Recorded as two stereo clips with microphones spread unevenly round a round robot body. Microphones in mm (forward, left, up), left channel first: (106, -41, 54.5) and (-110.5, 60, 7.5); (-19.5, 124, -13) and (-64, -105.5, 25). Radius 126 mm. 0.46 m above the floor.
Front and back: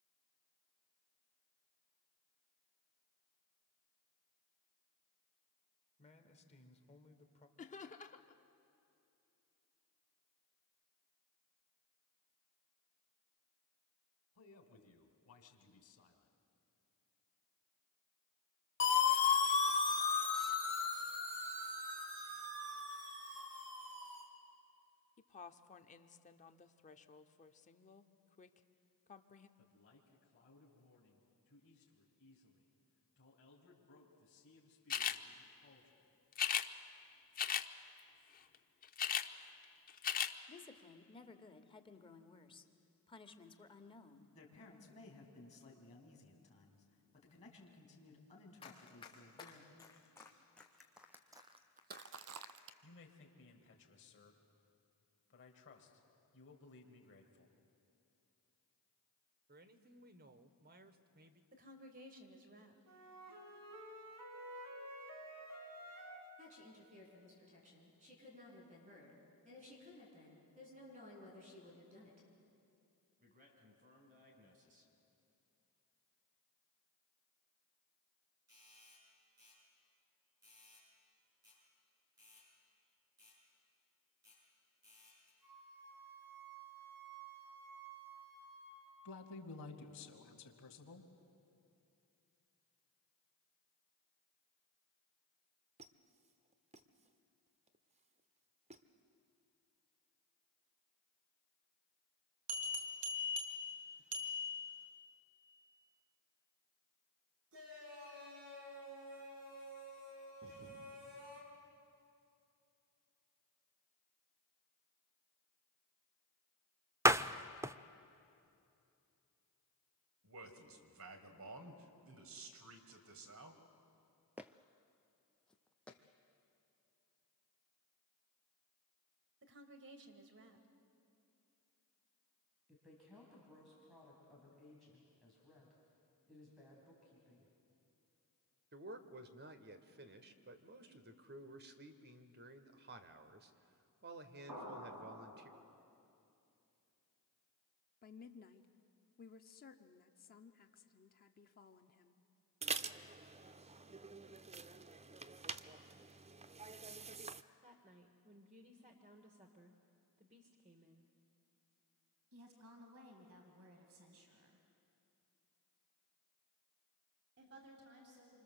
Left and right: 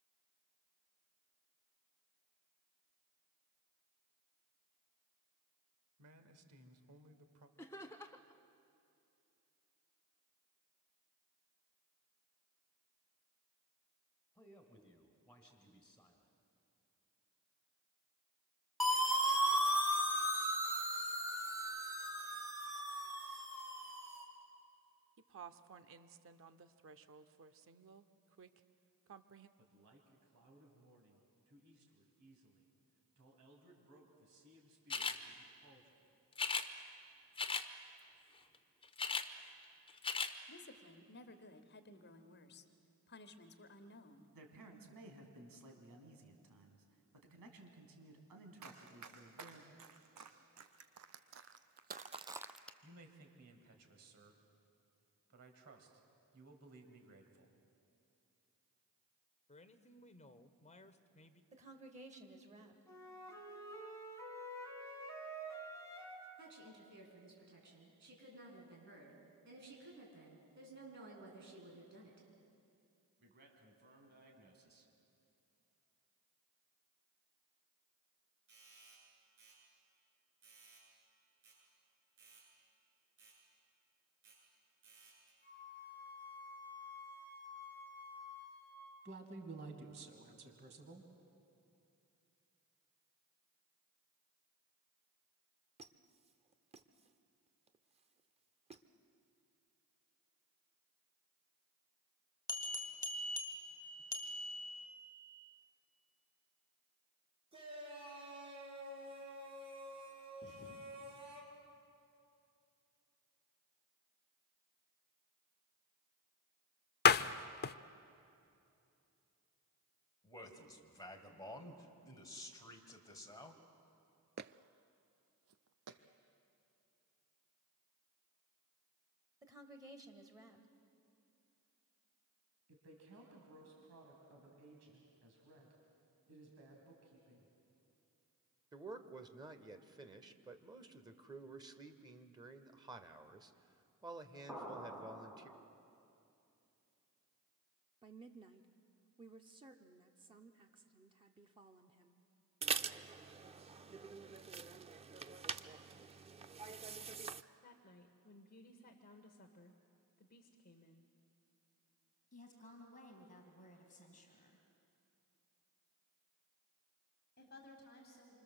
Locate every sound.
6.0 s a man speaking: 95° right, 1.9 m
7.6 s laughter: 25° left, 0.9 m
14.3 s a man speaking: straight ahead, 2.5 m
18.8 s a siren: straight ahead, 2 m; by 24.2 s straight behind, 4.5 m
25.2 s a woman speaking: 85° right, 1.0 m
29.6 s a man speaking: 70° right, 3.5 m
34.9 s a camera shutter: 30° left, 0.9 m
40.5 s a woman speaking: 50° left, 1.4 m
44.3 s a man speaking: 90° right, 3.5 m
48.6 s running footsteps: 95° right, 4 m; by 52.7 s 165° left, 1.1 m
52.8 s a man speaking: 70° right, 3.5 m
59.5 s a man speaking: 125° left, 1.4 m
61.5 s a woman speaking: 165° right, 2.5 m
62.9 s a flute: 155° left, 3 m
66.4 s a woman speaking: 145° right, 6.5 m
73.2 s a man speaking: 150° right, 4.5 m
78.5 s a doorbell: 130° right, 9.5 m
85.4 s a flute: 125° left, 7.5 m
89.0 s a man speaking: 50° right, 3 m
95.8 s a squeak: 165° right, 1.0 m
102.5 s a bell: 155° left, 2.5 m
107.5 s a shout: 170° right, 8 m
110.4 s a thud: 160° right, 5 m
117.0 s a door slam: 90° left, 0.5 m
120.2 s a man speaking: 150° left, 2.5 m
124.4 s footsteps: 110° right, 0.5 m; by 126.0 s 105° right, 1.5 m
129.4 s a woman speaking: straight behind, 2 m
132.7 s a woman speaking: 120° right, 3.5 m
138.7 s a man speaking: straight behind, 1.6 m
144.5 s an explosion: 170° left, 5.5 m
148.0 s a woman speaking: 40° right, 1.0 m
152.6 s dishes clattering: 165° right, 0.6 m
157.6 s a woman speaking: 110° left, 1.5 m
162.3 s a woman speaking: 135° left, 2.5 m
167.4 s a woman speaking: 120° left, 3.5 m